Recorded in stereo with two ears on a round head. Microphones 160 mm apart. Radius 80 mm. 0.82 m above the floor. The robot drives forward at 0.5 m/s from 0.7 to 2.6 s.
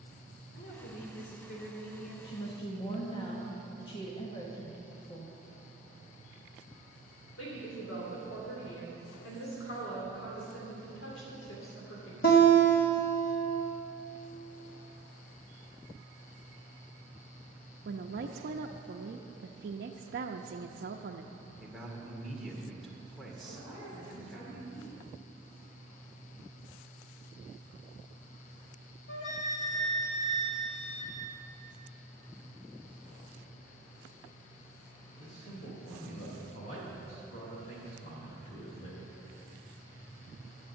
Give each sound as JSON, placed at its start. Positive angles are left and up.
{"t": 0.6, "sound": "a woman speaking", "side_deg": 65, "distance_m": 2.5}
{"t": 2.2, "sound": "a woman speaking", "side_deg": 30, "distance_m": 1.2}
{"t": 7.4, "sound": "a woman speaking", "side_deg": 75, "distance_m": 2.5}
{"t": 12.2, "sound": "a guitar", "side_deg": 55, "distance_m": 1.5}
{"t": 17.9, "sound": "a woman speaking", "side_deg": -60, "distance_m": 0.6}
{"t": 21.6, "sound": "a man speaking", "side_deg": 0, "distance_m": 2.0}
{"t": 23.4, "sound": "a woman speaking", "side_deg": 60, "distance_m": 5.5}
{"t": 29.1, "sound": "a flute", "side_deg": 70, "distance_m": 1.9}
{"t": 35.2, "sound": "a man speaking", "side_deg": 45, "distance_m": 3.0}